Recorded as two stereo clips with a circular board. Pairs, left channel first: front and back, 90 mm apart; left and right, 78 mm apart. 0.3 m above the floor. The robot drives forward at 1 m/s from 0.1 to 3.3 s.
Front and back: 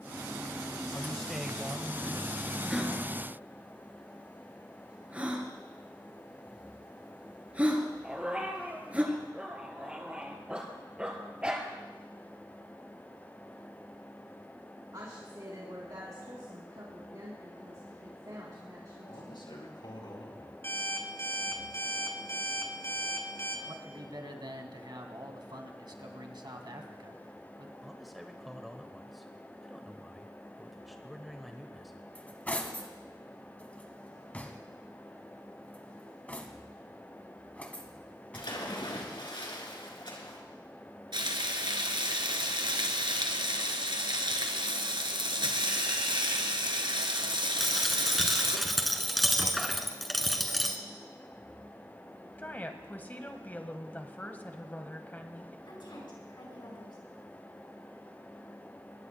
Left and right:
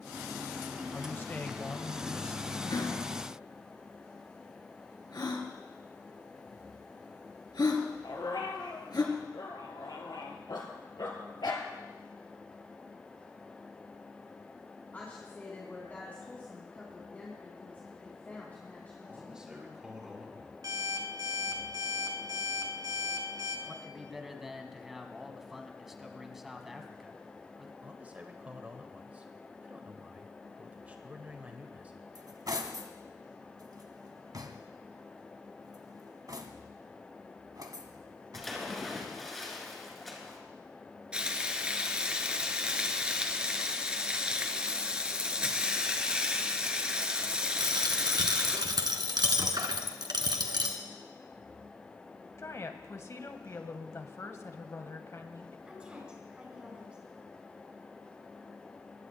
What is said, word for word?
Are you staying warm? I should say they were about as wholesome a couple of young people as could be found to match them. What could be better than to have all the fun of discovering South Africa? With all this I recall it all at once. I don't know why, but with extraordinary minuteness. Dry up, Pussy. Don't be a little duffer, said her brother kindly.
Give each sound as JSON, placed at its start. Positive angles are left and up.
{"t": 0.9, "sound": "a man speaking", "azimuth_deg": 50, "distance_m": 1.0}
{"t": 2.7, "sound": "a gasp", "azimuth_deg": 95, "distance_m": 2.5}
{"t": 8.0, "sound": "a dog barking", "azimuth_deg": 105, "distance_m": 2.5}
{"t": 14.9, "sound": "a woman speaking", "azimuth_deg": 150, "distance_m": 3.0}
{"t": 19.1, "sound": "a man speaking", "azimuth_deg": -10, "distance_m": 4.5}
{"t": 20.6, "sound": "an alarm clock", "azimuth_deg": -60, "distance_m": 2.0}
{"t": 23.7, "sound": "a man speaking", "azimuth_deg": -175, "distance_m": 1.8}
{"t": 27.8, "sound": "a man speaking", "azimuth_deg": -90, "distance_m": 0.9}
{"t": 32.1, "sound": "cutlery clinking", "azimuth_deg": -70, "distance_m": 1.4}
{"t": 38.3, "sound": "a splash", "azimuth_deg": 0, "distance_m": 3.5}
{"t": 41.1, "sound": "frying", "azimuth_deg": -165, "distance_m": 1.6}
{"t": 47.6, "sound": "a dropped coin", "azimuth_deg": -90, "distance_m": 1.7}
{"t": 52.4, "sound": "a woman speaking", "azimuth_deg": 60, "distance_m": 1.4}
{"t": 55.6, "sound": "a woman speaking", "azimuth_deg": -15, "distance_m": 5.5}